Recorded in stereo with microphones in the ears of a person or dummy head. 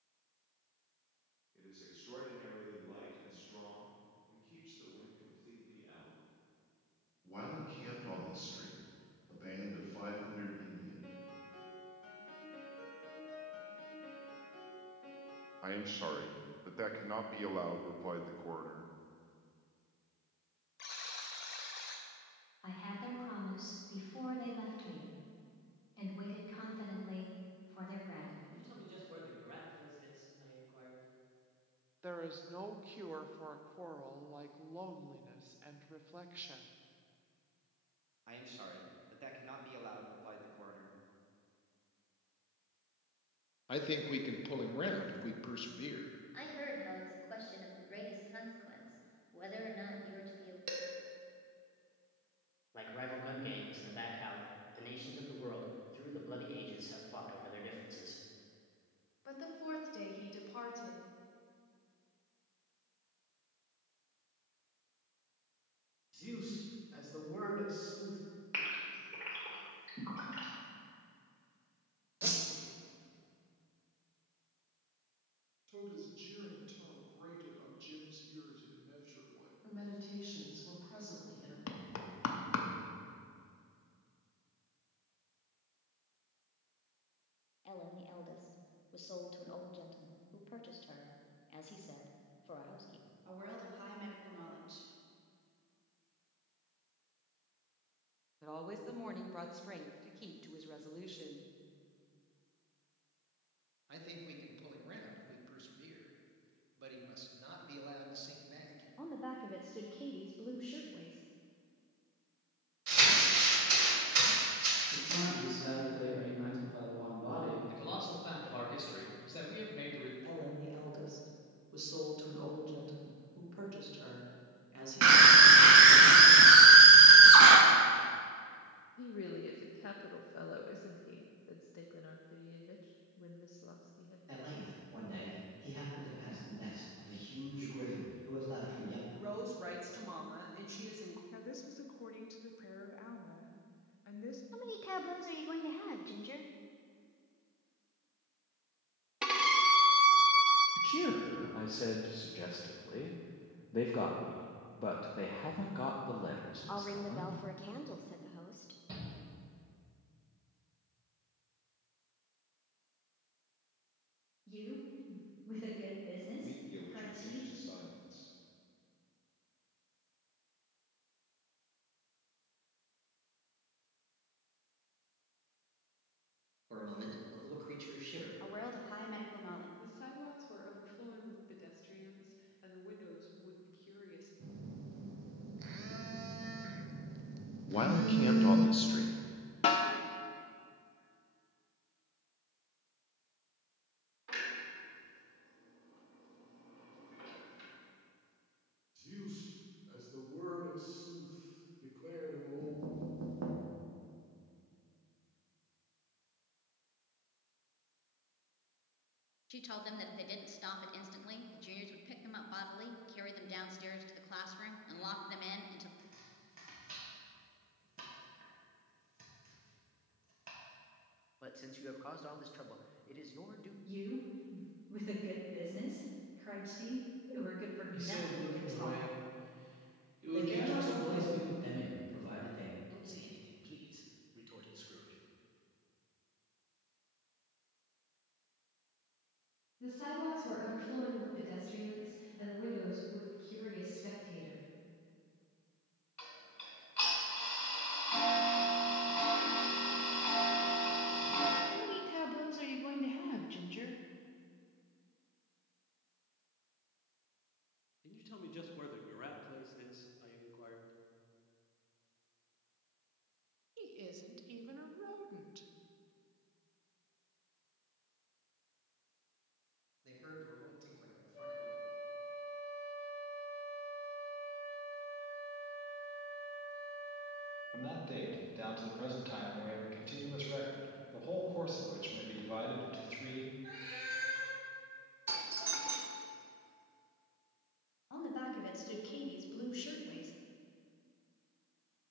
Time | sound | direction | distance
1.6 | a man speaking | centre (ahead or behind) | 1.5 m
7.2 | a man speaking | 15° left (ahead or behind) | 3 m
11.0 | a piano | centre (ahead or behind) | 1.7 m
15.6 | a man speaking | 20° right (ahead or behind) | 0.5 m
20.8 | a buzzer | 55° left (ahead or behind) | 0.6 m
22.6 | a woman speaking | 25° left (ahead or behind) | 1.8 m
28.4 | a man speaking | 35° right (ahead or behind) | 2.0 m
32.0 | a woman speaking | 10° right (ahead or behind) | 0.5 m
38.3 | a man speaking | 35° right (ahead or behind) | 0.9 m
43.7 | a man speaking | 30° left (ahead or behind) | 0.6 m
46.3 | a woman speaking | 10° left (ahead or behind) | 1.5 m
50.7 | dishes clattering | 45° right (ahead or behind) | 1.2 m
52.7 | a man speaking | 15° left (ahead or behind) | 1.4 m
59.2 | a woman speaking | 65° left (ahead or behind) | 1.1 m
66.1 | a man speaking | centre (ahead or behind) | 2.5 m
68.5 | a gasp | 15° right (ahead or behind) | 2 m
72.2 | a whoosh | 10° right (ahead or behind) | 0.9 m
75.7 | a woman speaking | 60° right (ahead or behind) | 1.7 m
79.6 | a woman speaking | 10° left (ahead or behind) | 3 m
81.7 | knocking | 80° left | 0.7 m
87.7 | a woman speaking | 30° left (ahead or behind) | 0.8 m
93.2 | a woman speaking | 35° right (ahead or behind) | 1.8 m
98.4 | a woman speaking | centre (ahead or behind) | 0.6 m
103.9 | a man speaking | 60° right (ahead or behind) | 1.2 m
109.0 | a woman speaking | 5° left (ahead or behind) | 0.5 m
112.9 | crumpling | 75° right (ahead or behind) | 3 m
114.9 | a man speaking | 80° right | 1.8 m
117.7 | a man speaking | 20° left (ahead or behind) | 1.5 m
120.2 | a woman speaking | 85° right | 1.8 m
125.0 | a scream | 70° right (ahead or behind) | 0.6 m
129.0 | a woman speaking | 60° left (ahead or behind) | 0.5 m
134.3 | a man speaking | 20° right (ahead or behind) | 3 m
139.1 | a woman speaking | 10° right (ahead or behind) | 1.1 m
141.3 | a woman speaking | 65° left (ahead or behind) | 0.7 m
144.5 | a woman speaking | 15° left (ahead or behind) | 0.6 m
149.2 | a violin | 5° right (ahead or behind) | 0.6 m
150.8 | a man speaking | 25° left (ahead or behind) | 0.6 m
156.7 | a woman speaking | 10° left (ahead or behind) | 0.6 m
158.9 | a shout | 20° right (ahead or behind) | 1.6 m
164.5 | a woman speaking | 5° left (ahead or behind) | 2 m
166.4 | a man speaking | 35° left (ahead or behind) | 0.6 m
176.7 | a man speaking | 40° right (ahead or behind) | 1.8 m
178.4 | a woman speaking | 20° left (ahead or behind) | 1.0 m
179.8 | a woman speaking | 50° left (ahead or behind) | 1.1 m
184.4 | a phone buzzing | 55° right (ahead or behind) | 0.6 m
187.7 | a man speaking | 30° left (ahead or behind) | 0.6 m
189.6 | a snare drum | 30° left (ahead or behind) | 0.5 m
194.3 | a clunk | 65° right (ahead or behind) | 2.5 m
198.9 | a man speaking | 50° right (ahead or behind) | 2.5 m
202.6 | knocking | 70° right (ahead or behind) | 0.9 m
209.5 | a woman speaking | 50° left (ahead or behind) | 0.7 m
216.0 | chopping | 40° right (ahead or behind) | 1.3 m
221.4 | a man speaking | 5° left (ahead or behind) | 0.6 m
223.8 | a woman speaking | 10° right (ahead or behind) | 1.9 m
227.9 | a man speaking | 40° right (ahead or behind) | 2.5 m
230.3 | a man speaking | 45° right (ahead or behind) | 2.5 m
232.9 | a man speaking | 20° right (ahead or behind) | 1.1 m
239.8 | a woman speaking | 40° left (ahead or behind) | 2 m
246.2 | ticking | 10° left (ahead or behind) | 3 m
251.7 | a woman speaking | 35° left (ahead or behind) | 0.7 m
258.0 | a man speaking | 50° left (ahead or behind) | 0.8 m
263.8 | a woman speaking | 80° right | 0.6 m
270.0 | a man speaking | 75° right (ahead or behind) | 2.0 m
271.3 | a flute | 30° left (ahead or behind) | 1.2 m
277.7 | a man speaking | 10° right (ahead or behind) | 1.9 m
283.6 | a cat meowing | 45° right (ahead or behind) | 2.5 m
285.3 | a doorbell | 10° right (ahead or behind) | 0.8 m
288.1 | a woman speaking | 70° left (ahead or behind) | 1.2 m